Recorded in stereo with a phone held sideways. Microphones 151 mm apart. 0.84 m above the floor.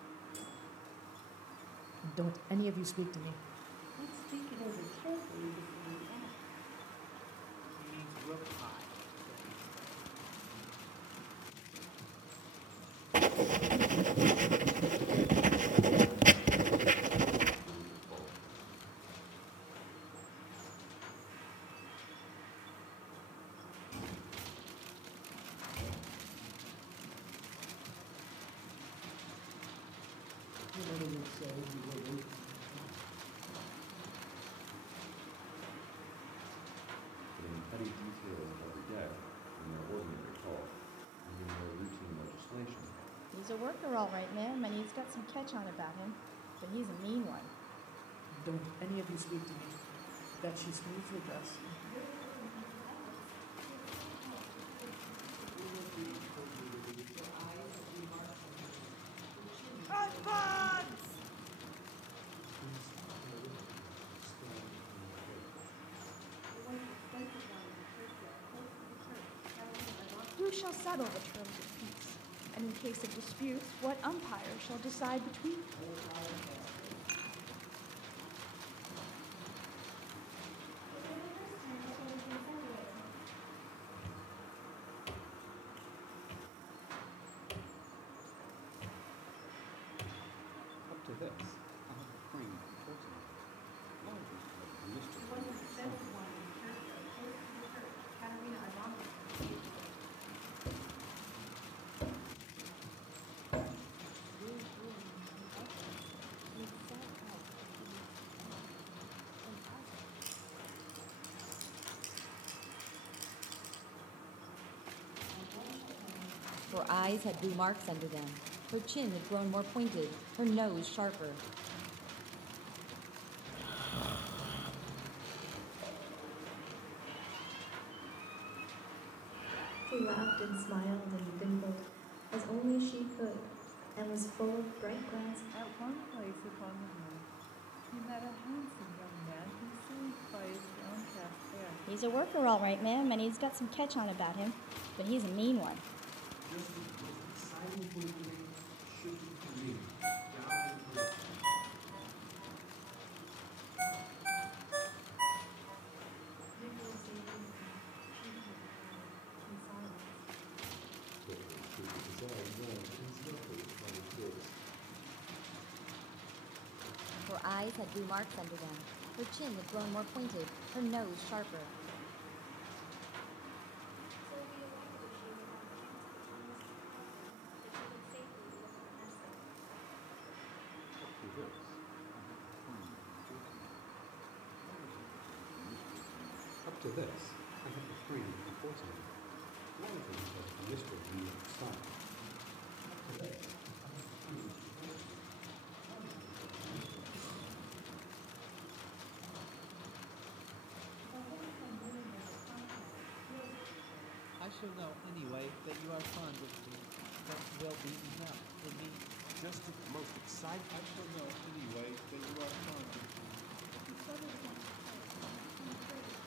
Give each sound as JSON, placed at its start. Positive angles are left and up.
{"t": 0.3, "sound": "a microwave", "side_deg": -45, "distance_m": 7.5}
{"t": 2.0, "sound": "a man speaking", "side_deg": -20, "distance_m": 0.7}
{"t": 4.0, "sound": "a woman speaking", "side_deg": -65, "distance_m": 1.7}
{"t": 7.8, "sound": "a man speaking", "side_deg": -15, "distance_m": 1.7}
{"t": 13.1, "sound": "writing", "side_deg": -65, "distance_m": 0.5}
{"t": 17.6, "sound": "a man speaking", "side_deg": -30, "distance_m": 2.5}
{"t": 23.9, "sound": "a door slam", "side_deg": 55, "distance_m": 6.5}
{"t": 30.7, "sound": "a man speaking", "side_deg": -25, "distance_m": 1.7}
{"t": 37.4, "sound": "a man speaking", "side_deg": -70, "distance_m": 1.5}
{"t": 43.3, "sound": "a woman speaking", "side_deg": -30, "distance_m": 0.9}
{"t": 48.3, "sound": "a man speaking", "side_deg": 15, "distance_m": 1.6}
{"t": 51.8, "sound": "a woman speaking", "side_deg": -80, "distance_m": 5.5}
{"t": 55.5, "sound": "a man speaking", "side_deg": -65, "distance_m": 2.0}
{"t": 57.1, "sound": "a woman speaking", "side_deg": -50, "distance_m": 8.0}
{"t": 59.9, "sound": "a shout", "side_deg": 20, "distance_m": 1.0}
{"t": 62.4, "sound": "a man speaking", "side_deg": 60, "distance_m": 2.5}
{"t": 66.5, "sound": "a woman speaking", "side_deg": -25, "distance_m": 2.0}
{"t": 70.4, "sound": "a woman speaking", "side_deg": 5, "distance_m": 1.1}
{"t": 75.7, "sound": "a man speaking", "side_deg": 55, "distance_m": 5.5}
{"t": 77.1, "sound": "dishes clattering", "side_deg": -40, "distance_m": 1.1}
{"t": 80.9, "sound": "a woman speaking", "side_deg": -80, "distance_m": 5.5}
{"t": 84.0, "sound": "a cupboard door", "side_deg": 45, "distance_m": 1.3}
{"t": 90.9, "sound": "a man speaking", "side_deg": -50, "distance_m": 1.0}
{"t": 95.2, "sound": "a woman speaking", "side_deg": -10, "distance_m": 6.0}
{"t": 99.4, "sound": "a thud", "side_deg": 40, "distance_m": 1.7}
{"t": 104.3, "sound": "a woman speaking", "side_deg": -35, "distance_m": 1.4}
{"t": 110.2, "sound": "crushing", "side_deg": -75, "distance_m": 3.5}
{"t": 115.3, "sound": "a woman speaking", "side_deg": -65, "distance_m": 5.5}
{"t": 116.7, "sound": "a woman speaking", "side_deg": -40, "distance_m": 0.7}
{"t": 123.5, "sound": "snoring", "side_deg": 15, "distance_m": 0.9}
{"t": 125.2, "sound": "a squeak", "side_deg": 45, "distance_m": 4.0}
{"t": 129.9, "sound": "a woman speaking", "side_deg": 20, "distance_m": 3.5}
{"t": 135.5, "sound": "a woman speaking", "side_deg": 10, "distance_m": 1.4}
{"t": 141.9, "sound": "a woman speaking", "side_deg": 45, "distance_m": 0.6}
{"t": 146.5, "sound": "a man speaking", "side_deg": -25, "distance_m": 7.0}
{"t": 150.0, "sound": "a ringtone", "side_deg": -15, "distance_m": 1.1}
{"t": 156.6, "sound": "a woman speaking", "side_deg": 10, "distance_m": 2.5}
{"t": 161.3, "sound": "a man speaking", "side_deg": 55, "distance_m": 3.0}
{"t": 167.3, "sound": "a woman speaking", "side_deg": -30, "distance_m": 0.5}
{"t": 174.2, "sound": "a woman speaking", "side_deg": -60, "distance_m": 3.0}
{"t": 181.0, "sound": "a man speaking", "side_deg": 5, "distance_m": 1.2}
{"t": 186.7, "sound": "a man speaking", "side_deg": -75, "distance_m": 2.0}
{"t": 192.9, "sound": "a man speaking", "side_deg": -35, "distance_m": 6.0}
{"t": 197.1, "sound": "an explosion", "side_deg": -25, "distance_m": 6.0}
{"t": 201.0, "sound": "a woman speaking", "side_deg": -30, "distance_m": 5.0}
{"t": 204.4, "sound": "a man speaking", "side_deg": -40, "distance_m": 0.7}
{"t": 209.4, "sound": "a man speaking", "side_deg": -25, "distance_m": 0.9}
{"t": 210.7, "sound": "a man speaking", "side_deg": 50, "distance_m": 1.3}
{"t": 213.9, "sound": "a woman speaking", "side_deg": -15, "distance_m": 2.0}